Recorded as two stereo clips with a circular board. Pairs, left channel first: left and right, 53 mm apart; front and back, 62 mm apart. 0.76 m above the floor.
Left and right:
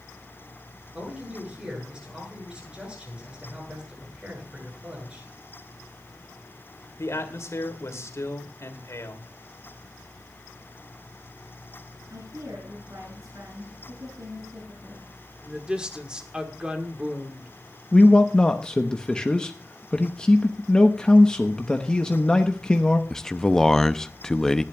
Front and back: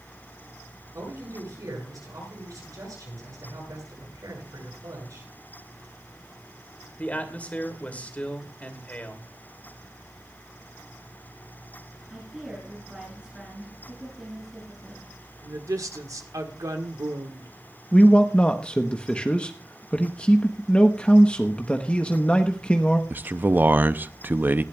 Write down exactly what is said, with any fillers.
All we can do here is to offer you suggestions as to how best to prepare for your plunge. The atmosphere was still and pale. I hear it, replied his friend. Take a fingertip of it. In the distance, a gun boomed. We wot not, said the fishers, but he keepeth no counsel but that he is a knight of King Arthur. Mister Villars to Lady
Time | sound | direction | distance
0.9 | a man speaking | 160° right | 8.5 m
7.0 | a man speaking | 65° left | 3 m
12.1 | a woman speaking | 105° right | 8 m
15.4 | a woman speaking | 165° right | 1.6 m
17.9 | a man speaking | 40° left | 0.9 m
23.1 | a man speaking | 165° left | 0.6 m